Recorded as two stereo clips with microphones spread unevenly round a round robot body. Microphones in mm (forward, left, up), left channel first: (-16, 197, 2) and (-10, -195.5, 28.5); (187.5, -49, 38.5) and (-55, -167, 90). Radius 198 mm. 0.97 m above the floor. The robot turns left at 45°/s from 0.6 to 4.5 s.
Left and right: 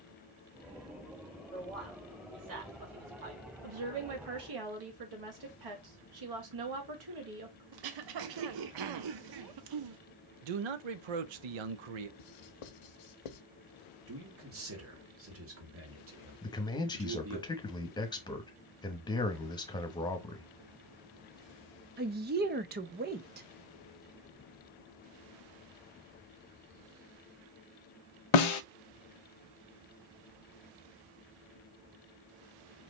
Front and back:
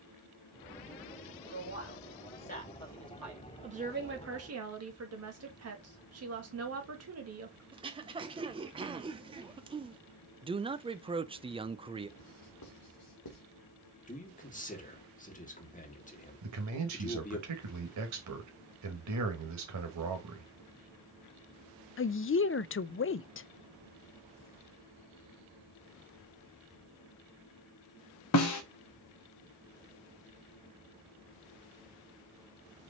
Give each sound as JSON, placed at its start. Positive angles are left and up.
{"t": 1.5, "sound": "a man speaking", "azimuth_deg": 15, "distance_m": 3.0}
{"t": 3.6, "sound": "a woman speaking", "azimuth_deg": -80, "distance_m": 1.9}
{"t": 7.7, "sound": "throat clearing", "azimuth_deg": -95, "distance_m": 0.6}
{"t": 10.4, "sound": "a man speaking", "azimuth_deg": -75, "distance_m": 0.7}
{"t": 12.2, "sound": "writing", "azimuth_deg": 70, "distance_m": 0.8}
{"t": 14.1, "sound": "a man speaking", "azimuth_deg": -30, "distance_m": 1.9}
{"t": 16.4, "sound": "a man speaking", "azimuth_deg": 170, "distance_m": 1.2}
{"t": 22.0, "sound": "a woman speaking", "azimuth_deg": -20, "distance_m": 0.5}
{"t": 28.3, "sound": "a snare drum", "azimuth_deg": 70, "distance_m": 0.5}